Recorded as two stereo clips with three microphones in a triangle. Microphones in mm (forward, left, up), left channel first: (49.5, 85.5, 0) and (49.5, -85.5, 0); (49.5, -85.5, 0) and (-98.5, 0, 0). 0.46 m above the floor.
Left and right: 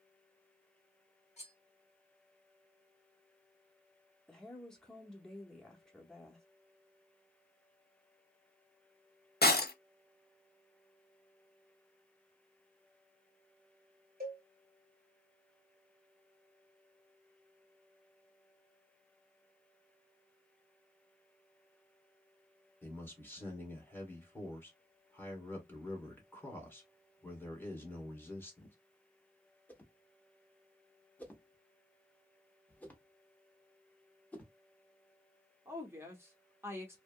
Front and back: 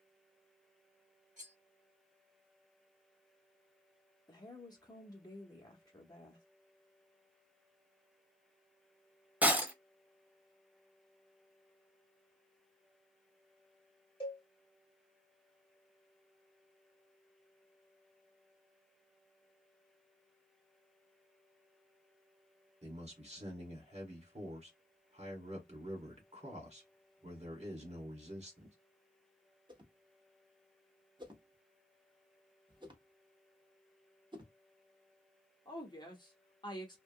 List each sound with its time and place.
1.4 s cutlery clinking: 125° left, 0.9 m
4.3 s a woman speaking: 5° left, 0.9 m
9.4 s breaking glass: 70° left, 0.7 m
14.2 s a cowbell: 85° right, 1.4 m
22.8 s a man speaking: 160° left, 1.5 m
29.7 s a whoosh: 160° left, 0.7 m
35.6 s a woman speaking: 35° right, 1.0 m